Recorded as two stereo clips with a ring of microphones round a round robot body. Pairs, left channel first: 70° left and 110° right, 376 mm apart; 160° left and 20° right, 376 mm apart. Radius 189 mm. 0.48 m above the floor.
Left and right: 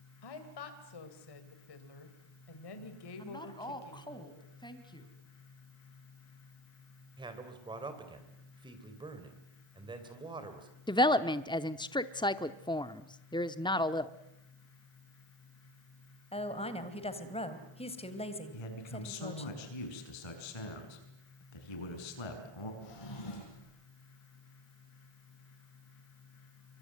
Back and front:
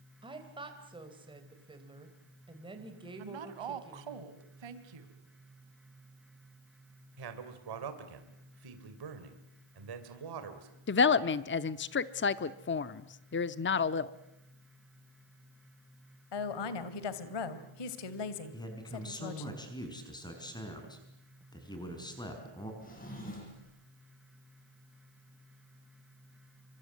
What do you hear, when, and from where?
0.2 s a woman speaking: 55° left, 3 m
3.2 s a woman speaking: 10° right, 3 m
7.2 s a man speaking: 35° right, 3 m
10.9 s a woman speaking: 135° left, 0.8 m
16.3 s a woman speaking: 140° left, 2.5 m
18.5 s a man speaking: 80° left, 5.5 m
22.8 s a drawer: 90° left, 8 m